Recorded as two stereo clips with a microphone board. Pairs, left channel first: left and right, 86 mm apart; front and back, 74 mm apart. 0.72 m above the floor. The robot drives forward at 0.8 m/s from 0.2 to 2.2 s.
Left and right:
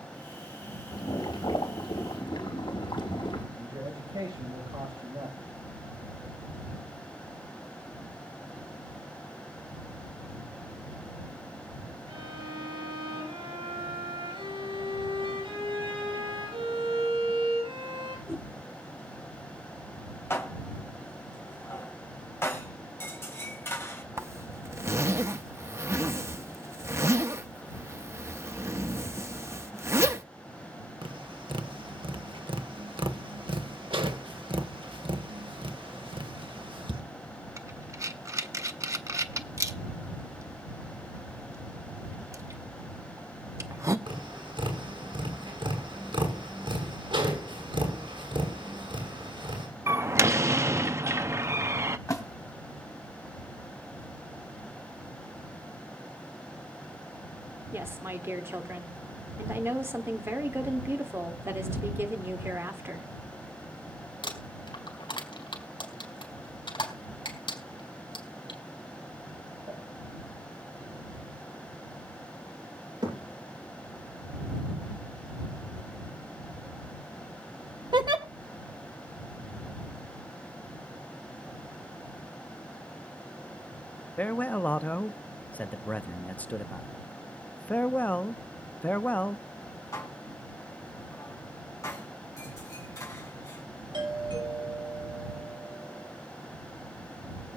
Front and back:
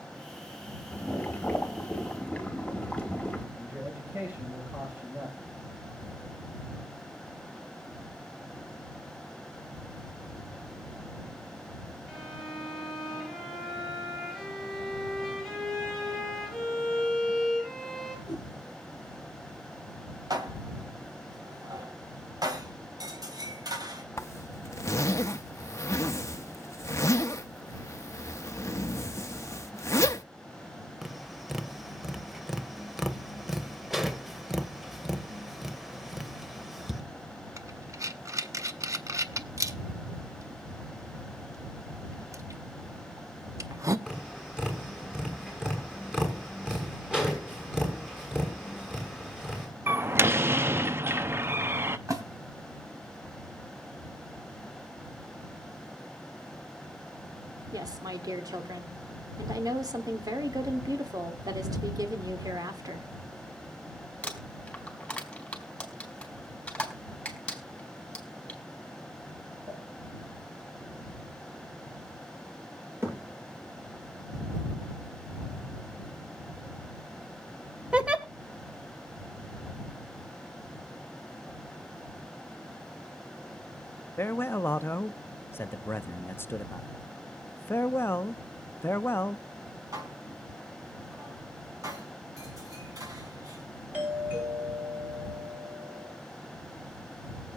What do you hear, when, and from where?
0.9 s boiling: 65° left, 4.5 m; by 3.5 s 75° left, 4 m
3.5 s a man speaking: 115° right, 3 m
12.1 s a violin: 95° right, 8.5 m
18.3 s a whoosh: 150° right, 4 m
20.3 s dishes clattering: 150° left, 2 m
24.2 s a zipper: 40° right, 0.8 m
31.0 s tapping: 95° right, 1.1 m
37.6 s breathing: 140° right, 0.8 m
44.1 s tapping: 100° right, 6.5 m
49.9 s a door slam: 135° right, 0.6 m
52.1 s a splash: 140° left, 1.9 m
57.7 s a woman speaking: 150° right, 1.6 m
64.2 s crumpling: 75° left, 3.5 m
69.7 s a pop: 130° right, 6 m
73.0 s a thud: 120° right, 9 m
77.9 s a giggle: 105° right, 1.1 m
84.2 s a man speaking: 30° left, 0.5 m
89.9 s dishes clattering: 145° left, 5 m
93.9 s a doorbell: 110° right, 9 m